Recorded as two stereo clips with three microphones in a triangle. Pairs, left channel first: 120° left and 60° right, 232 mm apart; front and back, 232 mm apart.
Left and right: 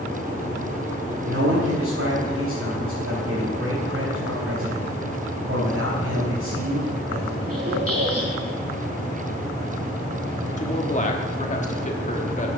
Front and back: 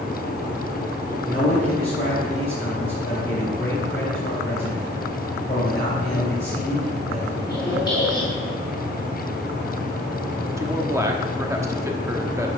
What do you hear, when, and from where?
1.2 s a man speaking: 40° right, 3.5 m
7.5 s a squeak: 75° right, 3.5 m
10.6 s a man speaking: 115° left, 1.2 m